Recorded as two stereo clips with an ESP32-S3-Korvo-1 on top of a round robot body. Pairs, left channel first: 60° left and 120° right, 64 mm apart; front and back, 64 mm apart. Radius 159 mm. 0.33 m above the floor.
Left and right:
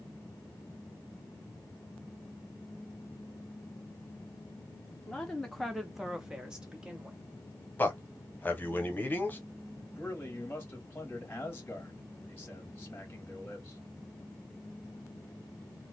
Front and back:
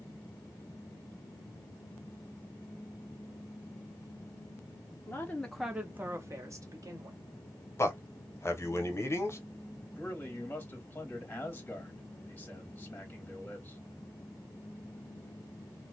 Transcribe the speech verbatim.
Not in the crowded thoroughfares to begin with. But, have you any meetings? Surely you must have plundered Asgard, they said, smacking their lips.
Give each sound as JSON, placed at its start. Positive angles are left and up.
{"t": 5.1, "sound": "a woman speaking", "azimuth_deg": -10, "distance_m": 1.0}
{"t": 7.8, "sound": "a man speaking", "azimuth_deg": 15, "distance_m": 1.1}
{"t": 10.0, "sound": "a man speaking", "azimuth_deg": 30, "distance_m": 1.4}